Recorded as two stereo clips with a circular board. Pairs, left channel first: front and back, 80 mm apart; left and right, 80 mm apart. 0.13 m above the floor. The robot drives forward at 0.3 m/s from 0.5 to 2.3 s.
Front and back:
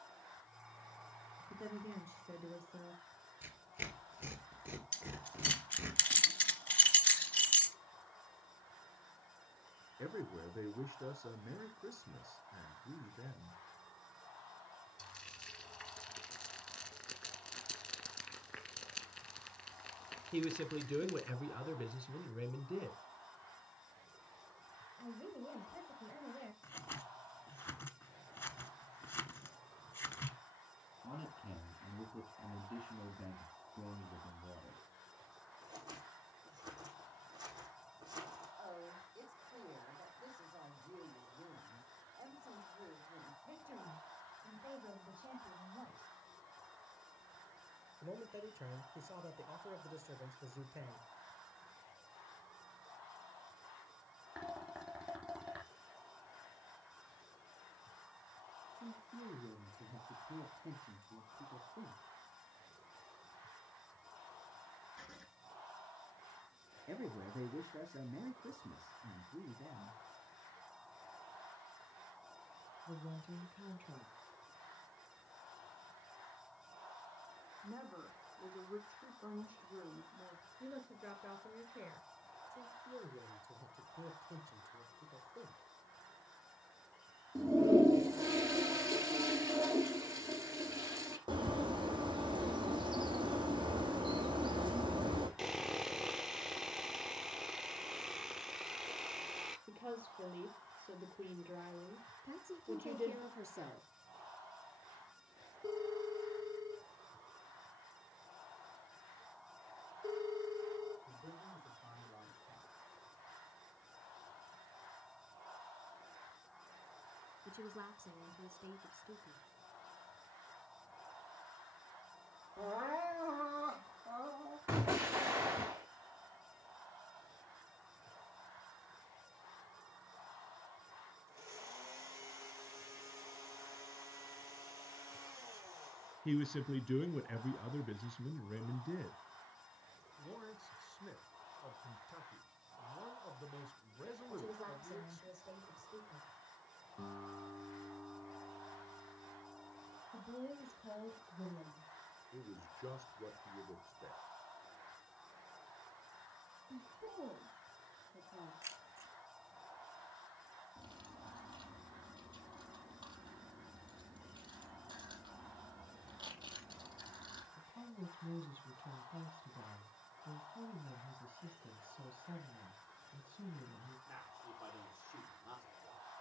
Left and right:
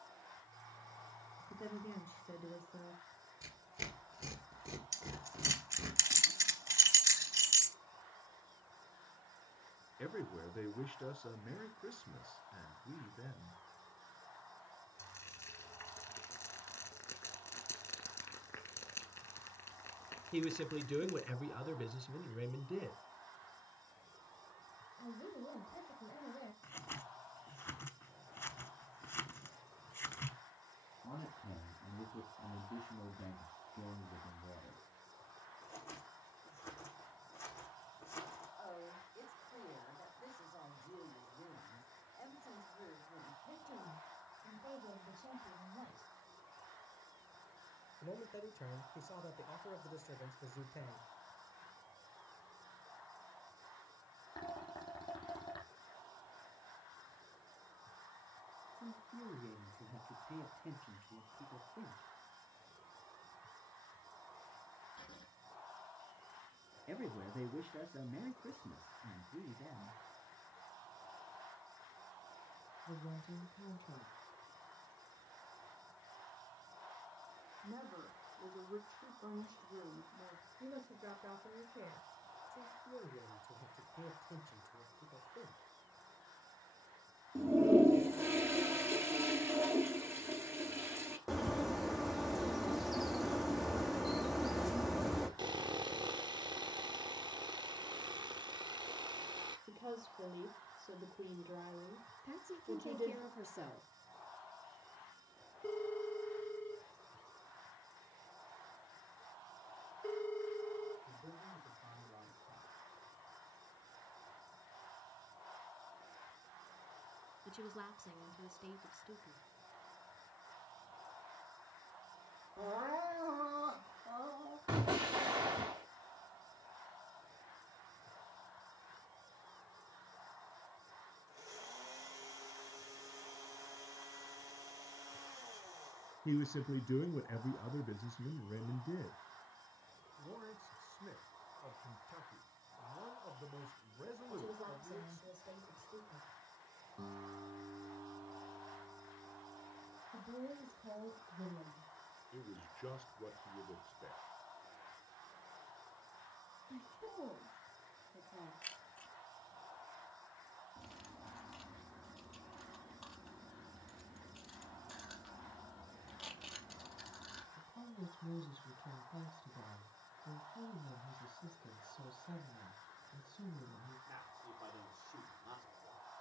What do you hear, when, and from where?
1.5 s a woman speaking: 135° left, 1.9 m; by 3.0 s 140° left, 2 m
3.4 s tearing paper: 120° right, 3 m
4.9 s keys jangling: 65° right, 1.1 m
10.0 s a man speaking: 170° left, 1.9 m
15.0 s frying: 75° left, 1.4 m
20.3 s a man speaking: 140° right, 1.2 m
25.0 s a woman speaking: 120° left, 3 m
26.6 s scissors: 45° left, 0.6 m
31.0 s a man speaking: 110° left, 4 m
35.6 s scissors: 150° left, 5 m
38.6 s a woman speaking: 145° left, 7.5 m
43.5 s a woman speaking: 110° right, 8.5 m
48.0 s a man speaking: 135° left, 2.5 m
54.4 s dishes clattering: 105° left, 4 m
58.8 s a man speaking: 155° right, 2.5 m
65.0 s writing: 95° left, 1.7 m
66.9 s a man speaking: 150° right, 1.5 m
72.9 s a woman speaking: 110° left, 3 m
77.6 s a woman speaking: 110° right, 5.5 m
80.6 s a woman speaking: 100° right, 2.0 m
82.5 s a man speaking: 140° left, 3 m
87.3 s a toilet flushing: 140° right, 2.5 m
91.3 s a bird: 175° right, 2.5 m
95.4 s sawing: 95° right, 0.9 m
99.7 s a woman speaking: 115° right, 4 m
102.2 s a woman speaking: 135° right, 2.5 m
105.6 s a phone ringing: 160° left, 1.5 m
111.1 s a man speaking: 115° right, 7.5 m
117.5 s a woman speaking: 160° right, 1.2 m
122.6 s crying: 115° right, 7.5 m
124.7 s an explosion: 120° right, 2.5 m
131.3 s a blender: 130° right, 3.5 m
136.2 s a man speaking: 85° left, 1.6 m
140.2 s a man speaking: 100° right, 1.3 m
144.3 s a woman speaking: 100° right, 7 m
147.0 s a guitar: 80° right, 5.5 m
150.1 s a woman speaking: 95° right, 4.5 m
152.3 s a man speaking: 165° left, 2.0 m
156.7 s a woman speaking: 175° right, 4 m
158.6 s keys jangling: 155° left, 0.9 m
160.8 s cutlery clinking: 175° right, 2 m
167.6 s a woman speaking: 115° left, 3.5 m
174.1 s a man speaking: 120° right, 6 m